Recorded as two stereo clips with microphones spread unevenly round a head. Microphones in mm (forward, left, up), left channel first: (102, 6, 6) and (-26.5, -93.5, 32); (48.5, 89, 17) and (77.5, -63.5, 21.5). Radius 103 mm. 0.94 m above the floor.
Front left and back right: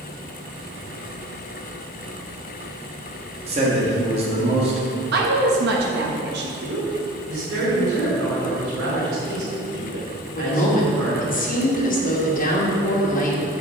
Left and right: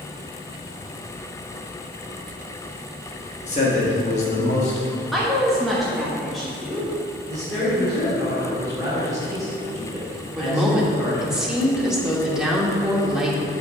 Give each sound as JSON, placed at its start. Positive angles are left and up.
{"t": 3.5, "sound": "a man speaking", "azimuth_deg": 155, "distance_m": 1.6}
{"t": 5.1, "sound": "a woman speaking", "azimuth_deg": -170, "distance_m": 1.2}
{"t": 7.3, "sound": "a woman speaking", "azimuth_deg": -170, "distance_m": 3.5}
{"t": 10.3, "sound": "a woman speaking", "azimuth_deg": 5, "distance_m": 2.5}